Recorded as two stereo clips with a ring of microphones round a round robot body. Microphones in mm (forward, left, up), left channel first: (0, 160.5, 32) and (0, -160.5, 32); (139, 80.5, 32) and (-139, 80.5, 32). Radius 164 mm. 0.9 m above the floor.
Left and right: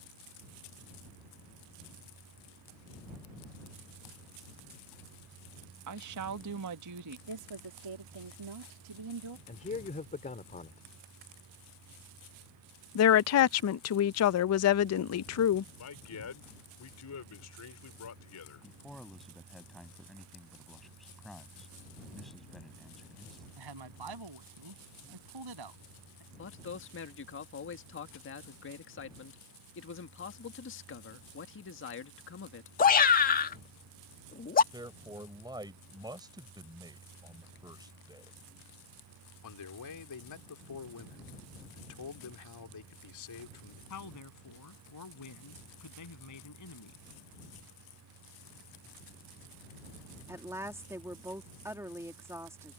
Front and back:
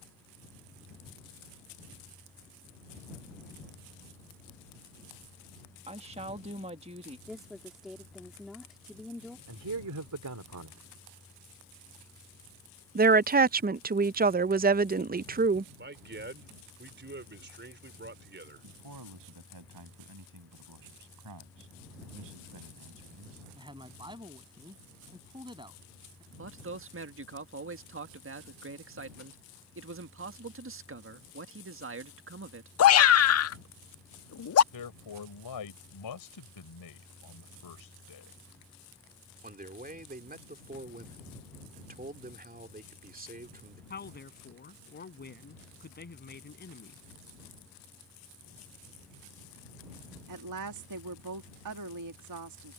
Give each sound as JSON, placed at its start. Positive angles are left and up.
{"t": 5.9, "sound": "a woman speaking", "azimuth_deg": -110}
{"t": 7.3, "sound": "a woman speaking", "azimuth_deg": -90}
{"t": 9.5, "sound": "a man speaking", "azimuth_deg": 160}
{"t": 12.9, "sound": "a woman speaking", "azimuth_deg": 125}
{"t": 15.8, "sound": "a man speaking", "azimuth_deg": 130}
{"t": 18.6, "sound": "a man speaking", "azimuth_deg": 180}
{"t": 23.6, "sound": "a man speaking", "azimuth_deg": -105}
{"t": 26.3, "sound": "a man speaking", "azimuth_deg": 140}
{"t": 32.8, "sound": "a shout", "azimuth_deg": 30}
{"t": 34.7, "sound": "a man speaking", "azimuth_deg": -10}
{"t": 39.4, "sound": "a man speaking", "azimuth_deg": 120}
{"t": 43.9, "sound": "a man speaking", "azimuth_deg": 55}
{"t": 50.3, "sound": "a woman speaking", "azimuth_deg": -170}